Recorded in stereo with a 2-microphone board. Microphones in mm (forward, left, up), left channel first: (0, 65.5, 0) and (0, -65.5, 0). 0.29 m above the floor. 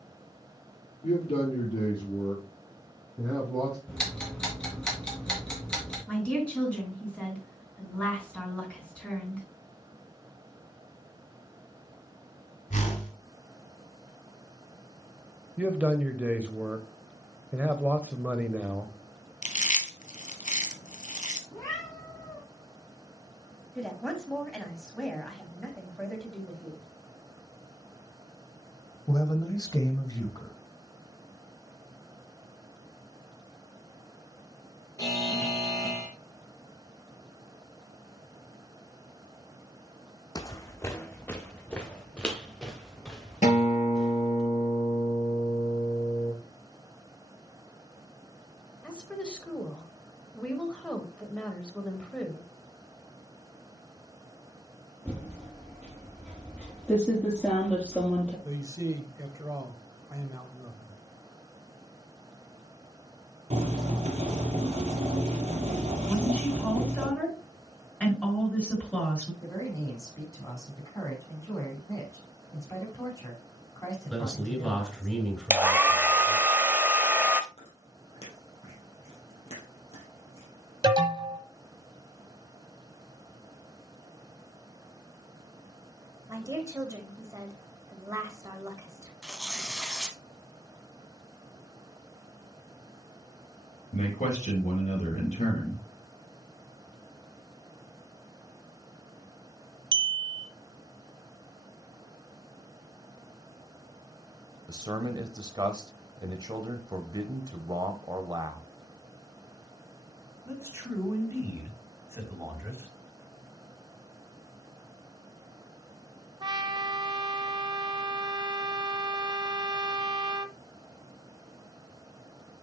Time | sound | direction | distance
1.0 | a man speaking | 55° left (ahead or behind) | 3.5 m
3.9 | ticking | 5° left (ahead or behind) | 2.5 m
6.1 | a woman speaking | 10° left (ahead or behind) | 4 m
12.7 | a whoosh | 70° left (ahead or behind) | 5 m
15.6 | a man speaking | 10° right (ahead or behind) | 0.9 m
19.4 | chewing | 70° left (ahead or behind) | 0.9 m
21.5 | a cat meowing | 30° left (ahead or behind) | 2.5 m
23.8 | a woman speaking | 5° left (ahead or behind) | 2.0 m
29.1 | a man speaking | 30° left (ahead or behind) | 1.1 m
35.0 | a buzzer | 25° left (ahead or behind) | 3 m
40.4 | footsteps | 30° left (ahead or behind) | 0.6 m
43.4 | a guitar | 70° left (ahead or behind) | 4 m
48.8 | a woman speaking | 10° left (ahead or behind) | 1.3 m
55.0 | typing on a keyboard | 5° left (ahead or behind) | 3.5 m
58.5 | a man speaking | 25° right (ahead or behind) | 0.9 m
63.5 | boiling | 55° right (ahead or behind) | 3 m
66.1 | a woman speaking | 10° left (ahead or behind) | 4 m
69.4 | a man speaking | 25° left (ahead or behind) | 3 m
74.1 | a man speaking | 5° left (ahead or behind) | 4.5 m
75.5 | a hair dryer | 15° right (ahead or behind) | 0.6 m
77.5 | chewing | 55° left (ahead or behind) | 3 m
80.8 | an alarm | 35° right (ahead or behind) | 1.1 m
86.3 | a woman speaking | 25° right (ahead or behind) | 1.2 m
89.2 | tearing paper | 5° right (ahead or behind) | 0.9 m
93.9 | a man speaking | 70° left (ahead or behind) | 3.5 m
99.9 | a clink | 40° right (ahead or behind) | 0.7 m
104.7 | a man speaking | 30° right (ahead or behind) | 1.0 m
110.5 | a man speaking | 20° right (ahead or behind) | 2.5 m
116.4 | a trumpet | 35° right (ahead or behind) | 0.6 m